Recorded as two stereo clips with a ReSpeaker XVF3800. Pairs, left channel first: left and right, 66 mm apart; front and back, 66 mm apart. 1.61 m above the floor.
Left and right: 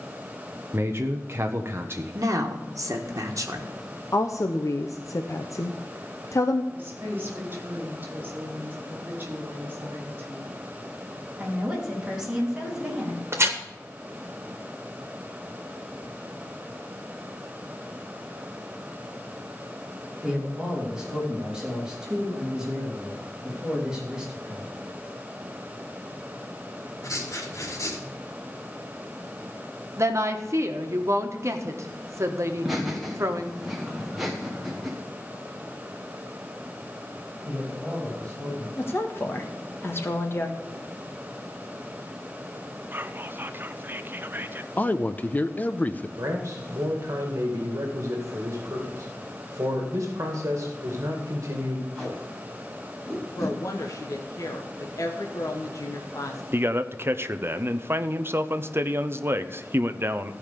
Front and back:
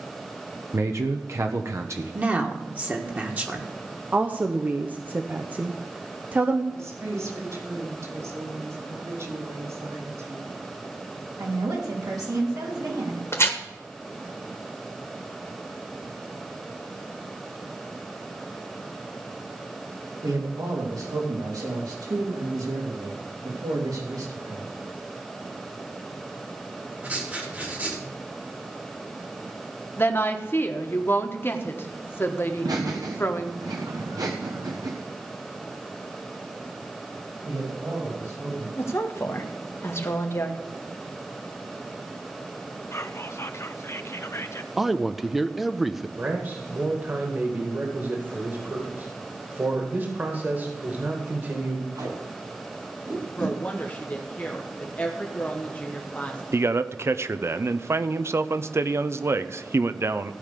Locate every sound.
0.7 s a man speaking: 140° right, 0.9 m
2.1 s a woman speaking: 115° right, 1.6 m
4.1 s a woman speaking: 120° left, 0.7 m
6.7 s a woman speaking: 145° right, 4 m
11.4 s a woman speaking: 170° right, 3 m
13.3 s tearing paper: 45° right, 1.5 m
20.2 s a man speaking: 170° right, 3 m
27.0 s writing: 115° left, 3 m
30.0 s a woman speaking: 50° right, 1.3 m
32.5 s laughter: 175° right, 1.0 m
37.5 s a man speaking: 170° left, 7 m
38.8 s a woman speaking: 40° left, 1.5 m
42.9 s whispering: 35° right, 0.6 m
44.8 s a man speaking: 95° left, 0.6 m
46.2 s a man speaking: 120° right, 1.9 m
52.0 s tape being pulled: straight behind, 7 m
53.4 s a woman speaking: 65° left, 1.2 m
56.5 s a man speaking: 135° right, 0.6 m